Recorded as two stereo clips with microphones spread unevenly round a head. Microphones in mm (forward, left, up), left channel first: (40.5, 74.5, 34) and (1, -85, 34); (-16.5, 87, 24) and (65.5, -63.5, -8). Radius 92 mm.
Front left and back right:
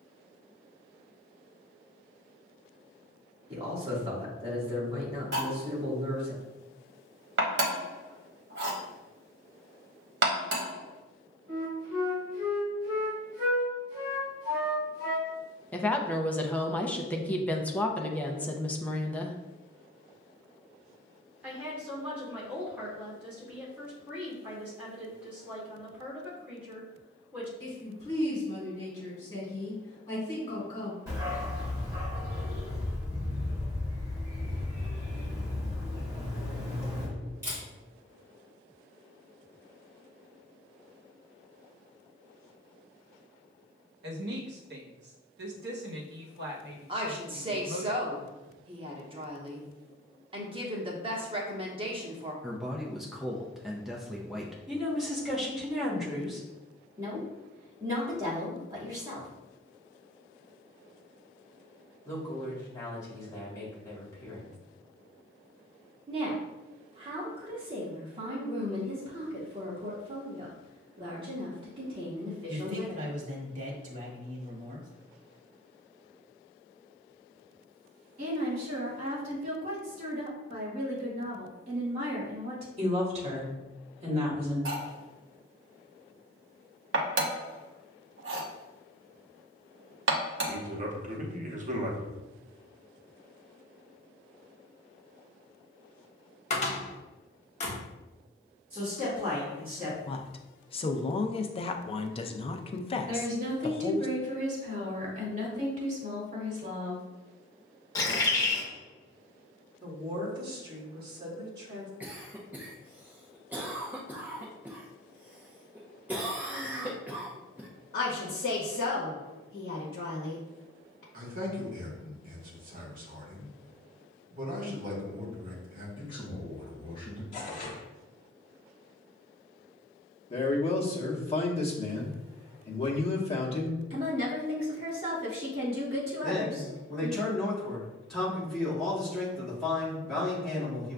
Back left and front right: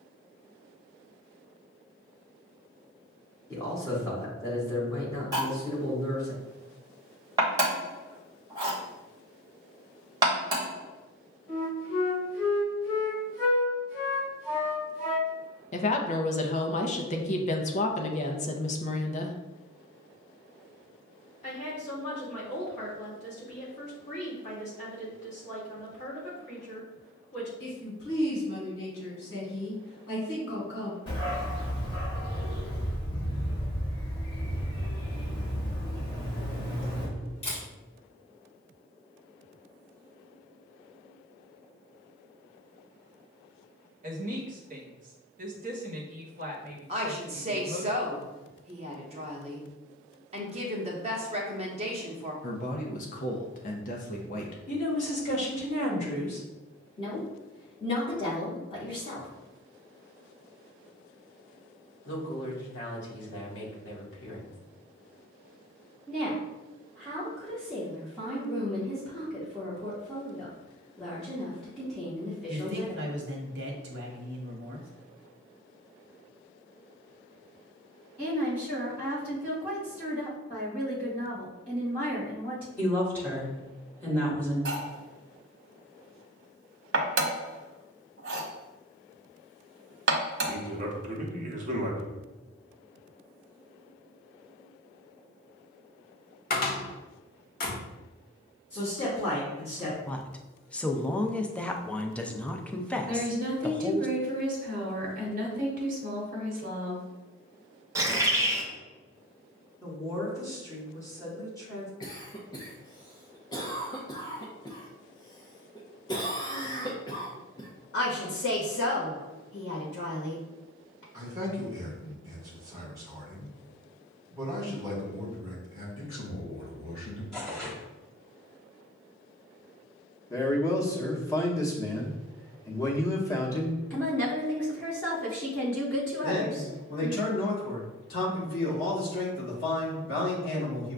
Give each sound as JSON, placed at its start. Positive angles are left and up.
{"t": 3.5, "sound": "a man speaking", "azimuth_deg": -165, "distance_m": 1.5}
{"t": 5.3, "sound": "cutlery clinking", "azimuth_deg": -130, "distance_m": 1.2}
{"t": 11.5, "sound": "a flute", "azimuth_deg": -165, "distance_m": 2.0}
{"t": 15.7, "sound": "a woman speaking", "azimuth_deg": 150, "distance_m": 0.5}
{"t": 21.4, "sound": "a woman speaking", "azimuth_deg": 175, "distance_m": 1.8}
{"t": 27.6, "sound": "a woman speaking", "azimuth_deg": 140, "distance_m": 2.0}
{"t": 31.1, "sound": "a dog barking", "azimuth_deg": -175, "distance_m": 1.5}
{"t": 37.4, "sound": "a camera shutter", "azimuth_deg": 180, "distance_m": 1.9}
{"t": 44.0, "sound": "a woman speaking", "azimuth_deg": -100, "distance_m": 1.0}
{"t": 46.9, "sound": "a woman speaking", "azimuth_deg": -60, "distance_m": 1.0}
{"t": 52.4, "sound": "a man speaking", "azimuth_deg": 170, "distance_m": 0.6}
{"t": 54.7, "sound": "a woman speaking", "azimuth_deg": 170, "distance_m": 1.6}
{"t": 57.0, "sound": "a woman speaking", "azimuth_deg": -175, "distance_m": 1.8}
{"t": 62.0, "sound": "a woman speaking", "azimuth_deg": 150, "distance_m": 1.7}
{"t": 66.1, "sound": "a woman speaking", "azimuth_deg": -135, "distance_m": 0.9}
{"t": 72.5, "sound": "a man speaking", "azimuth_deg": -60, "distance_m": 1.3}
{"t": 78.2, "sound": "a woman speaking", "azimuth_deg": -160, "distance_m": 1.8}
{"t": 82.8, "sound": "a woman speaking", "azimuth_deg": -155, "distance_m": 1.5}
{"t": 84.7, "sound": "cutlery clinking", "azimuth_deg": -90, "distance_m": 1.1}
{"t": 90.4, "sound": "a man speaking", "azimuth_deg": -75, "distance_m": 1.0}
{"t": 96.5, "sound": "a cupboard door", "azimuth_deg": 100, "distance_m": 1.0}
{"t": 98.7, "sound": "a man speaking", "azimuth_deg": 180, "distance_m": 1.7}
{"t": 100.1, "sound": "a woman speaking", "azimuth_deg": 30, "distance_m": 0.5}
{"t": 103.1, "sound": "a woman speaking", "azimuth_deg": -70, "distance_m": 1.4}
{"t": 108.0, "sound": "a bird", "azimuth_deg": 10, "distance_m": 0.8}
{"t": 109.8, "sound": "a woman speaking", "azimuth_deg": -165, "distance_m": 1.4}
{"t": 112.0, "sound": "a cough", "azimuth_deg": -175, "distance_m": 0.6}
{"t": 117.9, "sound": "a woman speaking", "azimuth_deg": 105, "distance_m": 0.9}
{"t": 121.1, "sound": "a man speaking", "azimuth_deg": -120, "distance_m": 1.3}
{"t": 126.0, "sound": "a man speaking", "azimuth_deg": 140, "distance_m": 1.3}
{"t": 127.3, "sound": "tearing paper", "azimuth_deg": 30, "distance_m": 1.1}
{"t": 130.3, "sound": "a man speaking", "azimuth_deg": 45, "distance_m": 1.0}
{"t": 133.9, "sound": "a woman speaking", "azimuth_deg": -160, "distance_m": 2.0}
{"t": 136.2, "sound": "a man speaking", "azimuth_deg": 165, "distance_m": 1.9}